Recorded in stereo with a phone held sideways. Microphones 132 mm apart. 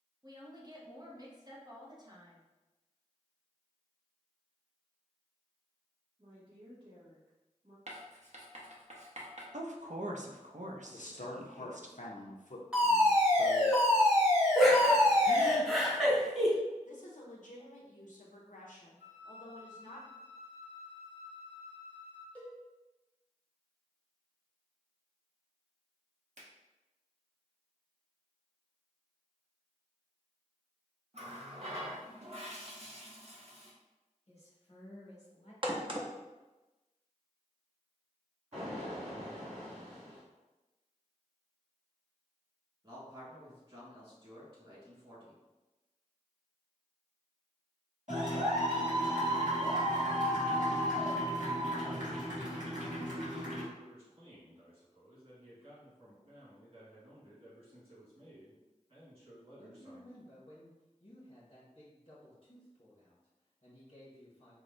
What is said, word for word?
We only get more mixed up all the time. Of course, of The course. starting parts found, footprint, photo. This is a legitimate use of regression, although it is not. His fur is what? Law partnered with John L. Stewart till eighteen forty. Owners claimed, I suppose, that he had gotten it from a family that had owned it ever since it was made, and showed Let letters me signed. remember when you had that big double tooth pulled out, and he gave you five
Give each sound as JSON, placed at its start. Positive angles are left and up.
{"t": 0.2, "sound": "a woman speaking", "side_deg": -30, "distance_m": 0.7}
{"t": 6.2, "sound": "a woman speaking", "side_deg": -45, "distance_m": 0.9}
{"t": 7.9, "sound": "writing", "side_deg": -60, "distance_m": 0.7}
{"t": 9.5, "sound": "a woman speaking", "side_deg": -70, "distance_m": 0.5}
{"t": 10.9, "sound": "a man speaking", "side_deg": 75, "distance_m": 0.6}
{"t": 12.7, "sound": "a fire alarm", "side_deg": -10, "distance_m": 1.4}
{"t": 14.6, "sound": "laughter", "side_deg": 0, "distance_m": 0.9}
{"t": 16.9, "sound": "a woman speaking", "side_deg": 75, "distance_m": 0.6}
{"t": 19.0, "sound": "a flute", "side_deg": -75, "distance_m": 1.8}
{"t": 22.4, "sound": "a cowbell", "side_deg": 10, "distance_m": 0.8}
{"t": 26.4, "sound": "a finger snap", "side_deg": -65, "distance_m": 0.9}
{"t": 31.1, "sound": "a running tap", "side_deg": -55, "distance_m": 0.7}
{"t": 34.3, "sound": "a woman speaking", "side_deg": 50, "distance_m": 1.3}
{"t": 35.6, "sound": "a crack", "side_deg": -40, "distance_m": 0.5}
{"t": 38.5, "sound": "an explosion", "side_deg": -60, "distance_m": 1.6}
{"t": 42.8, "sound": "a man speaking", "side_deg": -40, "distance_m": 1.7}
{"t": 48.1, "sound": "a clap", "side_deg": -85, "distance_m": 1.8}
{"t": 53.8, "sound": "a man speaking", "side_deg": -45, "distance_m": 1.7}
{"t": 59.6, "sound": "a man speaking", "side_deg": 45, "distance_m": 0.9}